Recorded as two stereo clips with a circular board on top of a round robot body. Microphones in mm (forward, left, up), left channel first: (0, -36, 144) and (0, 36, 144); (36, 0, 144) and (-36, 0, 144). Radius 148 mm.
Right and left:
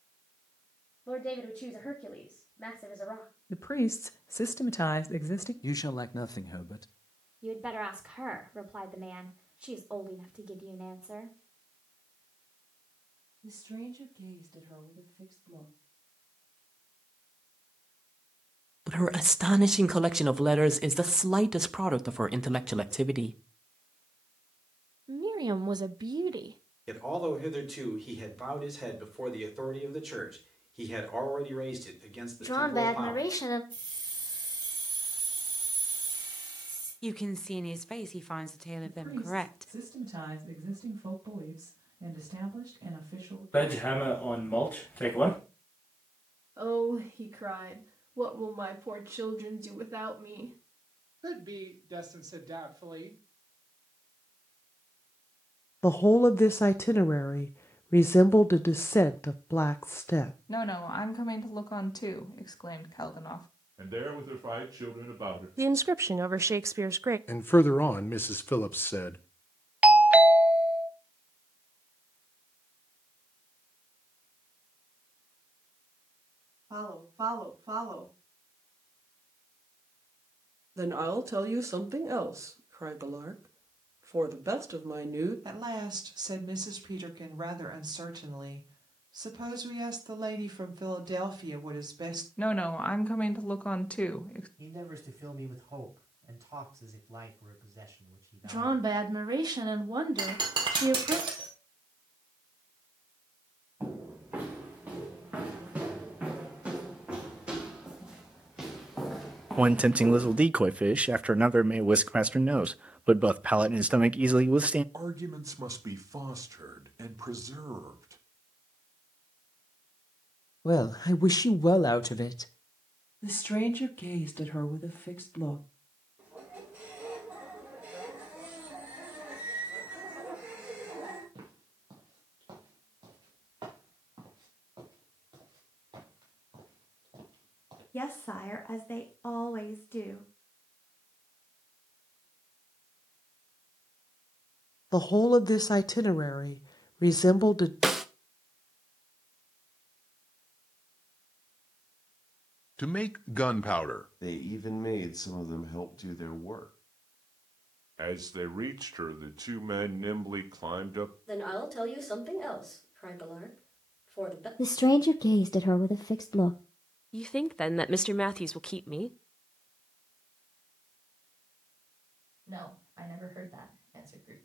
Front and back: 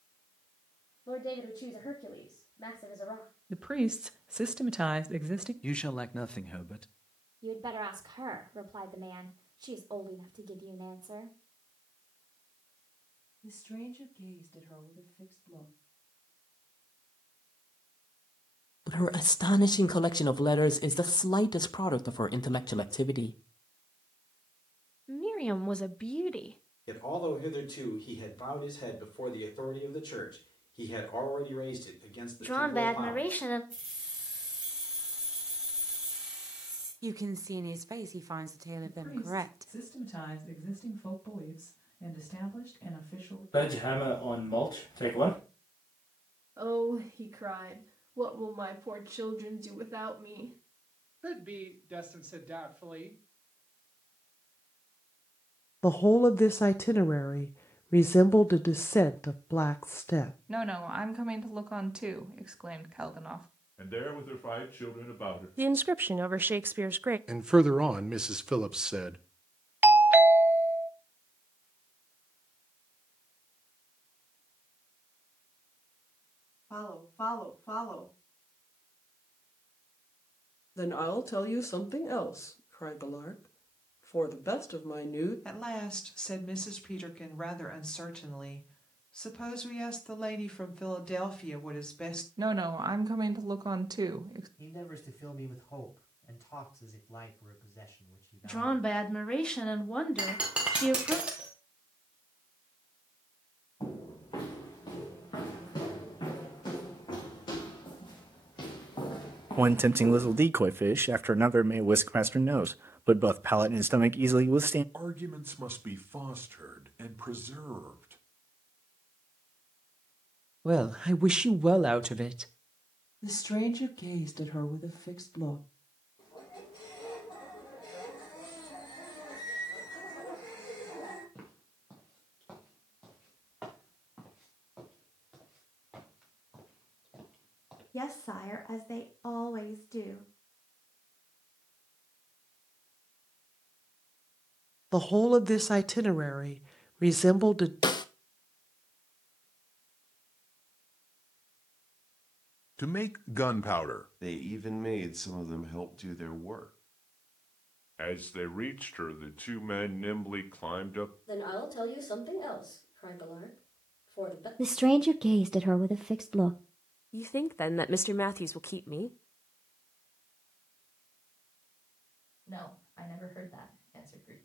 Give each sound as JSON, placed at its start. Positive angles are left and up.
{"t": 1.1, "sound": "a woman speaking", "azimuth_deg": -20, "distance_m": 2.5}
{"t": 3.5, "sound": "a woman speaking", "azimuth_deg": -105, "distance_m": 1.1}
{"t": 5.6, "sound": "a man speaking", "azimuth_deg": -75, "distance_m": 0.7}
{"t": 7.4, "sound": "a woman speaking", "azimuth_deg": 165, "distance_m": 1.7}
{"t": 13.4, "sound": "a woman speaking", "azimuth_deg": 65, "distance_m": 8.0}
{"t": 18.9, "sound": "a woman speaking", "azimuth_deg": 10, "distance_m": 0.8}
{"t": 25.1, "sound": "a woman speaking", "azimuth_deg": 80, "distance_m": 0.8}
{"t": 26.9, "sound": "a man speaking", "azimuth_deg": 5, "distance_m": 3.5}
{"t": 32.4, "sound": "a woman speaking", "azimuth_deg": -60, "distance_m": 1.6}
{"t": 33.7, "sound": "keys jangling", "azimuth_deg": 100, "distance_m": 5.5}
{"t": 37.0, "sound": "a woman speaking", "azimuth_deg": -170, "distance_m": 0.9}
{"t": 38.8, "sound": "a woman speaking", "azimuth_deg": 65, "distance_m": 6.5}
{"t": 43.5, "sound": "hammering", "azimuth_deg": -25, "distance_m": 4.0}
{"t": 46.6, "sound": "a woman speaking", "azimuth_deg": 130, "distance_m": 1.8}
{"t": 51.2, "sound": "a woman speaking", "azimuth_deg": 110, "distance_m": 2.5}
{"t": 55.8, "sound": "a woman speaking", "azimuth_deg": -45, "distance_m": 0.7}
{"t": 60.5, "sound": "a woman speaking", "azimuth_deg": -100, "distance_m": 1.5}
{"t": 63.8, "sound": "a man speaking", "azimuth_deg": 60, "distance_m": 2.5}
{"t": 65.6, "sound": "a woman speaking", "azimuth_deg": 125, "distance_m": 0.6}
{"t": 67.3, "sound": "a man speaking", "azimuth_deg": -110, "distance_m": 0.9}
{"t": 69.8, "sound": "a doorbell", "azimuth_deg": 145, "distance_m": 0.9}
{"t": 76.7, "sound": "a woman speaking", "azimuth_deg": 60, "distance_m": 8.0}
{"t": 80.8, "sound": "a woman speaking", "azimuth_deg": 45, "distance_m": 1.8}
{"t": 85.5, "sound": "a woman speaking", "azimuth_deg": 80, "distance_m": 2.5}
{"t": 92.4, "sound": "a woman speaking", "azimuth_deg": -160, "distance_m": 1.2}
{"t": 94.6, "sound": "a man speaking", "azimuth_deg": 50, "distance_m": 7.5}
{"t": 98.4, "sound": "a woman speaking", "azimuth_deg": 80, "distance_m": 2.5}
{"t": 100.2, "sound": "breaking glass", "azimuth_deg": 105, "distance_m": 1.7}
{"t": 103.8, "sound": "footsteps", "azimuth_deg": 25, "distance_m": 5.5}
{"t": 109.6, "sound": "a man speaking", "azimuth_deg": 150, "distance_m": 0.6}
{"t": 114.9, "sound": "a man speaking", "azimuth_deg": 125, "distance_m": 1.5}
{"t": 120.7, "sound": "a woman speaking", "azimuth_deg": -100, "distance_m": 0.7}
{"t": 123.2, "sound": "a woman speaking", "azimuth_deg": -30, "distance_m": 1.9}
{"t": 126.2, "sound": "a squeak", "azimuth_deg": 25, "distance_m": 5.0}
{"t": 131.3, "sound": "footsteps", "azimuth_deg": 70, "distance_m": 4.5}
{"t": 137.9, "sound": "a woman speaking", "azimuth_deg": -35, "distance_m": 1.6}
{"t": 144.9, "sound": "a woman speaking", "azimuth_deg": -85, "distance_m": 0.7}
{"t": 147.8, "sound": "a snare drum", "azimuth_deg": 5, "distance_m": 0.7}
{"t": 152.8, "sound": "a man speaking", "azimuth_deg": -30, "distance_m": 0.7}
{"t": 154.2, "sound": "a man speaking", "azimuth_deg": -85, "distance_m": 1.6}
{"t": 158.0, "sound": "a man speaking", "azimuth_deg": 70, "distance_m": 1.3}
{"t": 161.3, "sound": "a woman speaking", "azimuth_deg": -5, "distance_m": 4.0}
{"t": 164.6, "sound": "a woman speaking", "azimuth_deg": -95, "distance_m": 0.7}
{"t": 167.1, "sound": "a woman speaking", "azimuth_deg": -20, "distance_m": 0.6}
{"t": 172.5, "sound": "a woman speaking", "azimuth_deg": 50, "distance_m": 6.0}